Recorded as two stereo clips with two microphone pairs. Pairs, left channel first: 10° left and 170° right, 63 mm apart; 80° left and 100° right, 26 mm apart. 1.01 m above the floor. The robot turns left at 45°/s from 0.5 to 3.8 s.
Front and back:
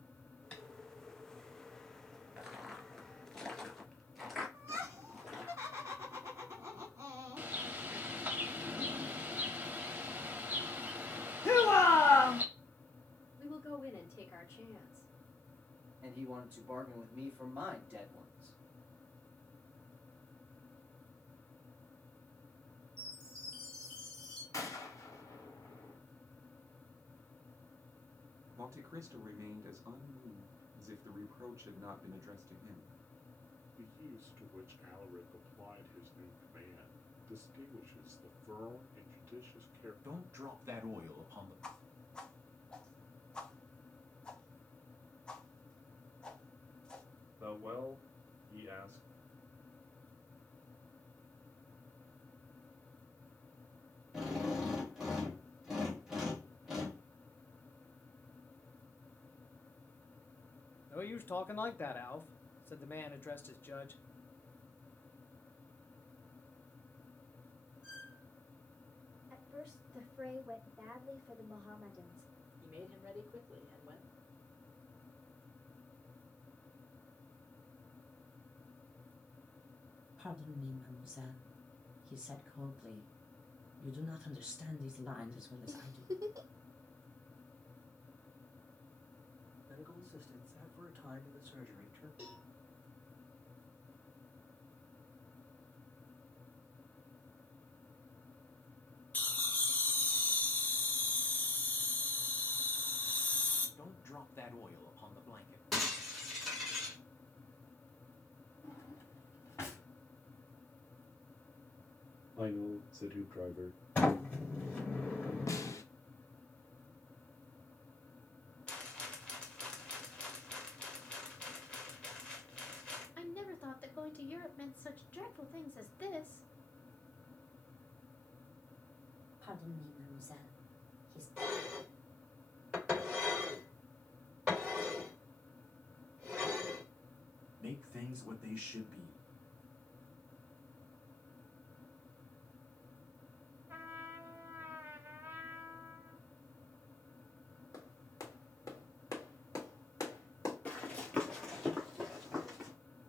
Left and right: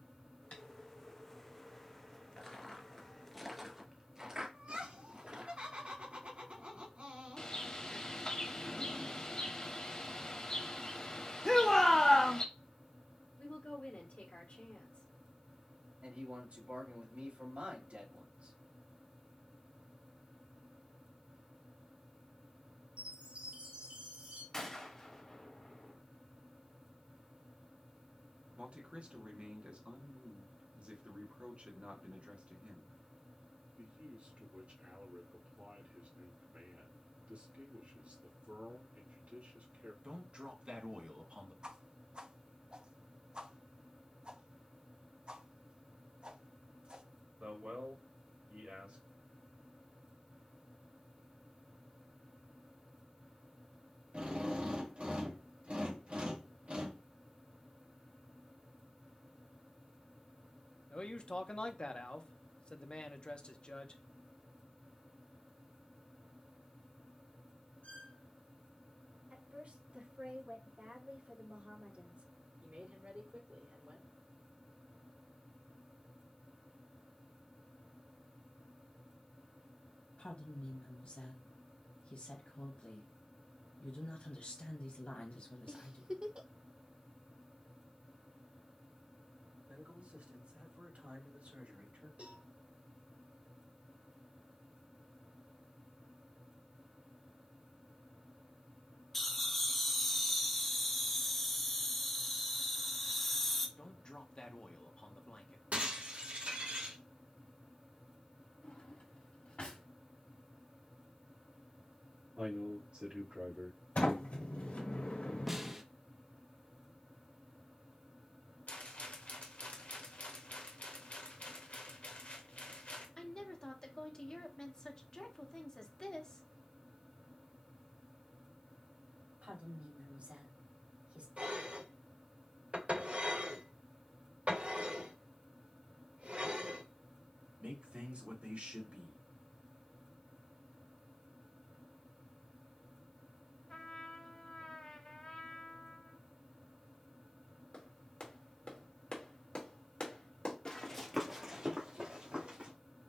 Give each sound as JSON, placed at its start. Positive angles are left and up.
{"t": 0.5, "sound": "tapping", "azimuth_deg": 80, "distance_m": 1.5}
{"t": 2.4, "sound": "footsteps", "azimuth_deg": 130, "distance_m": 1.0}
{"t": 4.5, "sound": "laughter", "azimuth_deg": -130, "distance_m": 1.4}
{"t": 7.4, "sound": "a bird", "azimuth_deg": 135, "distance_m": 0.7}
{"t": 11.4, "sound": "a shout", "azimuth_deg": 30, "distance_m": 0.6}
{"t": 13.4, "sound": "a woman speaking", "azimuth_deg": 55, "distance_m": 1.4}
{"t": 16.0, "sound": "a man speaking", "azimuth_deg": -110, "distance_m": 2.5}
{"t": 23.0, "sound": "a chime", "azimuth_deg": -70, "distance_m": 1.8}
{"t": 24.5, "sound": "a gunshot", "azimuth_deg": 15, "distance_m": 1.0}
{"t": 28.5, "sound": "a man speaking", "azimuth_deg": -135, "distance_m": 1.3}
{"t": 33.8, "sound": "a man speaking", "azimuth_deg": -115, "distance_m": 2.0}
{"t": 40.0, "sound": "a man speaking", "azimuth_deg": -130, "distance_m": 1.4}
{"t": 41.6, "sound": "a whoosh", "azimuth_deg": -60, "distance_m": 0.6}
{"t": 47.4, "sound": "a man speaking", "azimuth_deg": -110, "distance_m": 1.7}
{"t": 54.1, "sound": "a drill", "azimuth_deg": -85, "distance_m": 1.2}
{"t": 60.9, "sound": "a man speaking", "azimuth_deg": 60, "distance_m": 0.5}
{"t": 67.8, "sound": "a squeak", "azimuth_deg": 75, "distance_m": 1.6}
{"t": 69.3, "sound": "a woman speaking", "azimuth_deg": -95, "distance_m": 2.5}
{"t": 72.6, "sound": "a man speaking", "azimuth_deg": -110, "distance_m": 3.0}
{"t": 80.2, "sound": "a woman speaking", "azimuth_deg": 95, "distance_m": 1.1}
{"t": 85.7, "sound": "a giggle", "azimuth_deg": -150, "distance_m": 0.6}
{"t": 89.7, "sound": "a man speaking", "azimuth_deg": -105, "distance_m": 2.5}
{"t": 92.2, "sound": "a cowbell", "azimuth_deg": -100, "distance_m": 2.5}
{"t": 99.1, "sound": "laughter", "azimuth_deg": 15, "distance_m": 0.9}
{"t": 103.8, "sound": "a man speaking", "azimuth_deg": 50, "distance_m": 0.8}
{"t": 105.7, "sound": "breaking glass", "azimuth_deg": -80, "distance_m": 2.0}
{"t": 108.6, "sound": "a drawer", "azimuth_deg": 55, "distance_m": 1.8}
{"t": 112.4, "sound": "a man speaking", "azimuth_deg": -90, "distance_m": 1.5}
{"t": 114.0, "sound": "a sliding door", "azimuth_deg": 75, "distance_m": 1.7}
{"t": 115.5, "sound": "a snare drum", "azimuth_deg": -20, "distance_m": 0.5}
{"t": 118.7, "sound": "a rattle", "azimuth_deg": 85, "distance_m": 1.0}
{"t": 123.2, "sound": "a woman speaking", "azimuth_deg": 55, "distance_m": 0.8}
{"t": 129.4, "sound": "a woman speaking", "azimuth_deg": -105, "distance_m": 2.5}
{"t": 131.4, "sound": "dishes clattering", "azimuth_deg": -100, "distance_m": 2.5}
{"t": 137.6, "sound": "a man speaking", "azimuth_deg": -105, "distance_m": 2.5}
{"t": 143.7, "sound": "a trumpet", "azimuth_deg": 140, "distance_m": 0.6}
{"t": 147.7, "sound": "a clap", "azimuth_deg": 40, "distance_m": 1.3}
{"t": 150.7, "sound": "running footsteps", "azimuth_deg": 60, "distance_m": 1.2}